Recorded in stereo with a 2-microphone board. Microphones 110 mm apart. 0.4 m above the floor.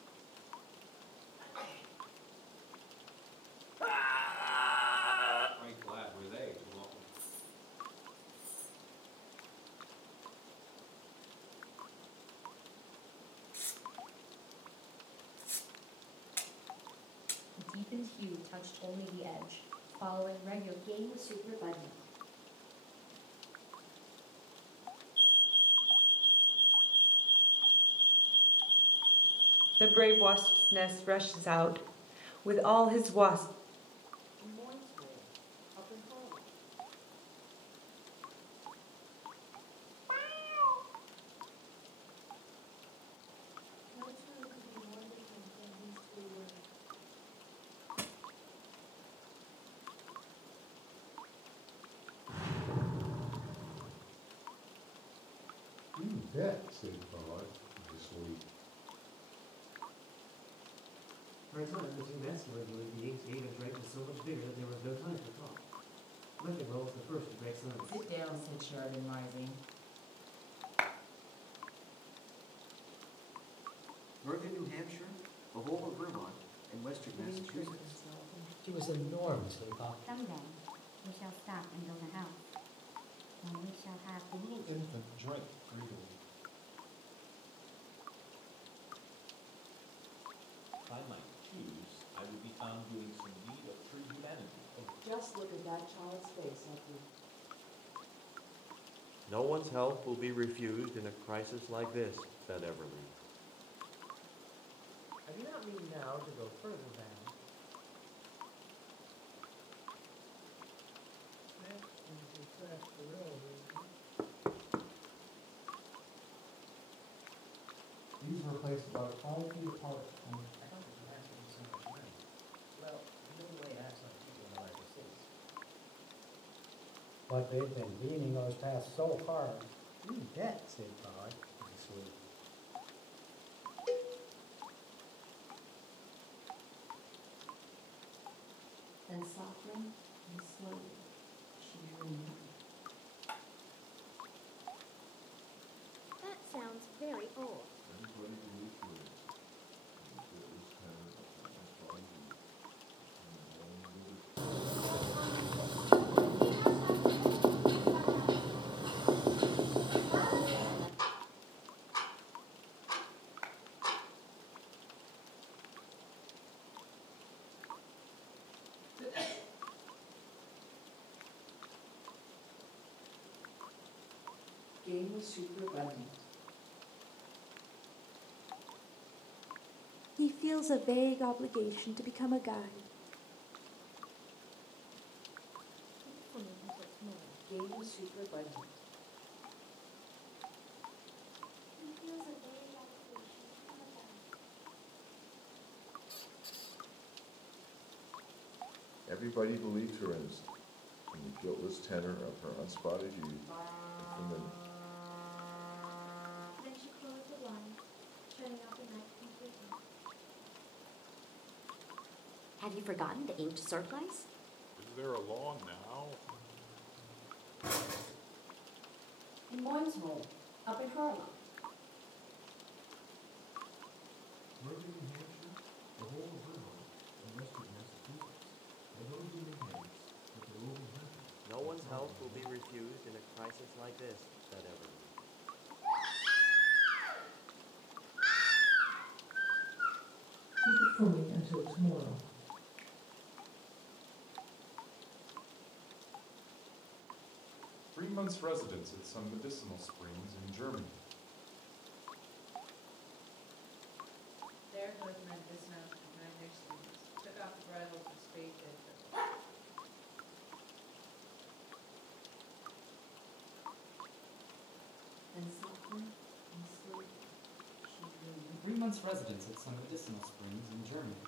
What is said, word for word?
Frank Glad, were they? You're welcome. The deepened hue touched only the edge, following regular. Game super button. The brave wasp's nest rushes out, with all his wasps. You bet, said Bud this week. For a time, the two masculine would be eight of drake was so much bigger that there was no time to talk. Legendwell was the first to break silence. Sit down, said Sheridan, rising. Northern New Hampshire, the whole of Vermont, and western Massachusetts. She was enormous, Leacock. Someday, we shall stop and build a house. And we shall have the meat. Infant drank greedily. If I might choose, I would be found doing some deed of true humanity. Oh. Just look at that child's face, Edward. No one's help will be refused in a crisis like this, said Everly. I do not mean now to go further than. These were placed about five feet apart. And I thought that you had to be so much money. Well, the only way acts on people in the United States. But they've been beaming those paths so hard. You bet, said Todd. Sweet. Then softly and slowly, she drew near. That sounds very old. Game was super abundant. He feels a vague obligation to become a guide. Game was super abundant. He feels a vague obligation to become a guide. Everybody believed her in the guiltless tenor of her unspotted youth. From the Then she closed the blinds, shutting out the night completely. Had you forgotten the inked surplice? Is there a law now? In Moyne's home, up in Harlem. Northern New Hampshire, the whole of Vermont, and western Massachusetts. Although human hands, but the roving hunters. No one's help will be refused in a crisis like this, said Everly. Keep it for me until tomorrow. Three months' residence at some medicinal springs in Germany. There goes men dismounted behind their steeds, took off the bridles and spade head. And softly and slowly she drew. Three months' residence at some medicinal springs in Germany.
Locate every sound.
1.4 s a sneeze: centre (ahead or behind), 4.5 m
3.8 s a scream: 20° left (ahead or behind), 1.6 m
5.6 s a man speaking: 5° right (ahead or behind), 4 m
7.1 s keys jangling: 45° right (ahead or behind), 4 m
13.5 s tearing paper: 20° left (ahead or behind), 1.4 m
17.6 s a woman speaking: 25° right (ahead or behind), 2.5 m
20.8 s a woman speaking: 10° right (ahead or behind), 9.5 m
25.2 s a fire alarm: 40° right (ahead or behind), 2.5 m
29.8 s a woman speaking: 10° right (ahead or behind), 1.5 m
34.4 s a woman speaking: 35° right (ahead or behind), 1.3 m
40.1 s a cat meowing: 70° right (ahead or behind), 0.7 m
43.9 s a woman speaking: 25° left (ahead or behind), 3 m
48.0 s crushing: 20° right (ahead or behind), 0.5 m
52.3 s a whoosh: 25° right (ahead or behind), 2 m
56.0 s a man speaking: 40° right (ahead or behind), 2 m
61.5 s a man speaking: 20° left (ahead or behind), 5 m
67.8 s a woman speaking: 25° left (ahead or behind), 3.5 m
70.8 s a clap: 15° right (ahead or behind), 1.0 m
74.2 s a man speaking: 5° left (ahead or behind), 3 m
77.2 s a woman speaking: 25° left (ahead or behind), 1.3 m
78.6 s a man speaking: 45° left (ahead or behind), 1.8 m
80.1 s a woman speaking: 10° right (ahead or behind), 2.5 m
84.3 s a man speaking: 60° right (ahead or behind), 1.7 m
90.9 s a man speaking: 55° right (ahead or behind), 1.6 m
95.0 s a woman speaking: 60° right (ahead or behind), 4.5 m
99.3 s a man speaking: 20° right (ahead or behind), 1.2 m
105.3 s a man speaking: 30° right (ahead or behind), 1.3 m
111.6 s a man speaking: 15° left (ahead or behind), 6.5 m
114.2 s knocking: 25° right (ahead or behind), 0.5 m
118.2 s a man speaking: 35° left (ahead or behind), 2.5 m
120.6 s a man speaking: 45° right (ahead or behind), 3 m
127.3 s a man speaking: 45° left (ahead or behind), 2.0 m
130.0 s a man speaking: 25° right (ahead or behind), 1.8 m
133.9 s a cowbell: 5° left (ahead or behind), 1.4 m
139.1 s a woman speaking: 10° right (ahead or behind), 9.5 m
143.3 s tapping: 15° left (ahead or behind), 0.6 m
146.2 s a woman speaking: 10° left (ahead or behind), 1.1 m
147.8 s a man speaking: 35° right (ahead or behind), 3.5 m
154.4 s knocking: 45° right (ahead or behind), 0.7 m
161.0 s ticking: 35° left (ahead or behind), 2.5 m
163.4 s a clap: 25° right (ahead or behind), 1.1 m
169.0 s a sneeze: 10° left (ahead or behind), 8 m
174.8 s a woman speaking: 5° right (ahead or behind), 8.5 m
180.2 s a woman speaking: 25° left (ahead or behind), 0.8 m
186.1 s a woman speaking: 30° right (ahead or behind), 1.2 m
187.5 s a woman speaking: 40° left (ahead or behind), 2 m
191.8 s a woman speaking: 25° left (ahead or behind), 3 m
196.1 s a squeak: 55° left (ahead or behind), 0.9 m
199.1 s a man speaking: 30° left (ahead or behind), 1.5 m
203.5 s a trumpet: 10° left (ahead or behind), 7 m
206.6 s a woman speaking: 5° right (ahead or behind), 6 m
212.6 s a woman speaking: 5° right (ahead or behind), 1.0 m
214.8 s a man speaking: 15° left (ahead or behind), 0.9 m
216.3 s a pop: 15° left (ahead or behind), 3.5 m
219.5 s a woman speaking: 50° right (ahead or behind), 1.9 m
224.6 s a man speaking: 50° right (ahead or behind), 5.5 m
231.4 s a man speaking: 20° right (ahead or behind), 0.9 m
235.8 s a baby crying: 5° left (ahead or behind), 3 m
240.7 s a woman speaking: 10° left (ahead or behind), 6 m
242.8 s a finger snap: 15° left (ahead or behind), 2.0 m
248.0 s a man speaking: 35° left (ahead or behind), 1.7 m
254.7 s a woman speaking: 5° left (ahead or behind), 7.5 m
259.1 s a dog barking: 40° right (ahead or behind), 5.5 m
265.3 s a woman speaking: 5° right (ahead or behind), 6 m
268.6 s a man speaking: 65° right (ahead or behind), 3 m